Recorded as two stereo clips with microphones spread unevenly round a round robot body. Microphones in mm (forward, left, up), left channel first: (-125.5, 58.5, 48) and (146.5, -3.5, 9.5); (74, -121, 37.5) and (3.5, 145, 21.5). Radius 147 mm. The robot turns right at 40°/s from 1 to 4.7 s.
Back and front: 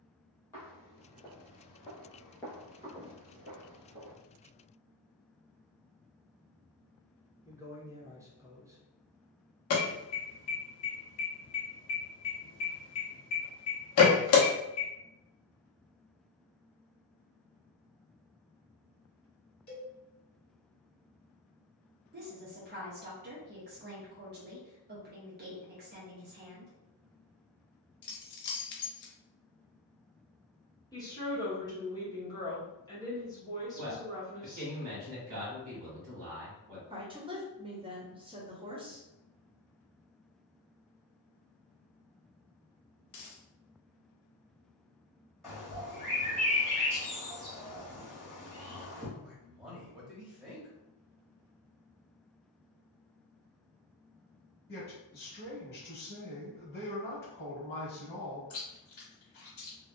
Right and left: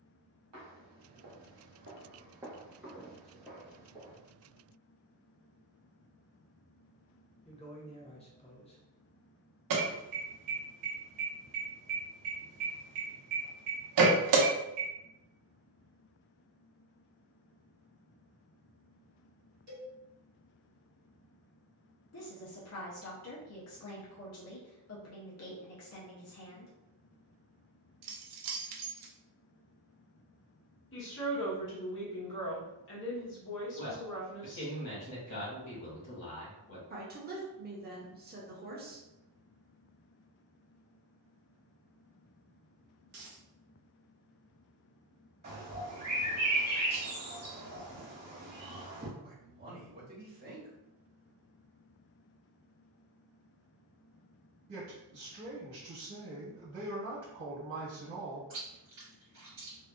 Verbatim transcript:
Going here, I suppose. This is a surprise, Doctor, he exclaimed cordially, opening the gate and extending his hand. He strode over to the weeping girl, and in his voice was Well, a I roughness. can't even imagine that God would be willing to lie. What? Try to lift me, then, said the horse. My money, what did he think? Yet, strange to say, they are not called mice at all.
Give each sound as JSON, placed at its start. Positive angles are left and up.
{"t": 0.5, "sound": "footsteps", "azimuth_deg": 95, "distance_m": 1.4}
{"t": 7.5, "sound": "a man speaking", "azimuth_deg": -40, "distance_m": 0.6}
{"t": 9.7, "sound": "an alarm", "azimuth_deg": 130, "distance_m": 0.7}
{"t": 19.7, "sound": "a cowbell", "azimuth_deg": 155, "distance_m": 1.3}
{"t": 22.1, "sound": "a woman speaking", "azimuth_deg": -55, "distance_m": 0.7}
{"t": 28.0, "sound": "keys jangling", "azimuth_deg": 115, "distance_m": 0.5}
{"t": 30.9, "sound": "a woman speaking", "azimuth_deg": -115, "distance_m": 1.1}
{"t": 33.7, "sound": "a man speaking", "azimuth_deg": -50, "distance_m": 1.4}
{"t": 36.9, "sound": "a woman speaking", "azimuth_deg": 55, "distance_m": 0.9}
{"t": 43.1, "sound": "a dropped coin", "azimuth_deg": 160, "distance_m": 0.7}
{"t": 45.4, "sound": "a bird", "azimuth_deg": 60, "distance_m": 1.5}
{"t": 49.2, "sound": "a man speaking", "azimuth_deg": 65, "distance_m": 1.4}
{"t": 54.7, "sound": "a man speaking", "azimuth_deg": 120, "distance_m": 1.2}
{"t": 58.5, "sound": "chewing", "azimuth_deg": 135, "distance_m": 1.6}